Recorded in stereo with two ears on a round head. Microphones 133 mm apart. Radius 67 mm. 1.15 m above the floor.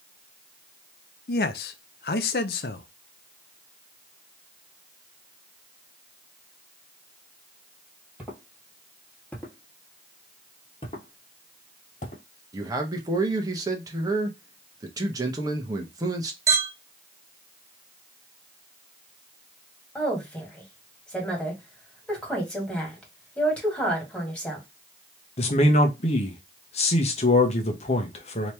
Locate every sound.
1.3 s a man speaking: 70° left (ahead or behind), 0.6 m
8.2 s footsteps: 5° right (ahead or behind), 1.9 m; by 12.2 s 50° left (ahead or behind), 1.8 m
12.5 s a man speaking: 25° right (ahead or behind), 1.0 m
16.5 s a clink: 20° right (ahead or behind), 1.5 m
19.9 s a woman speaking: 10° left (ahead or behind), 2.0 m
25.4 s a man speaking: 45° left (ahead or behind), 1.0 m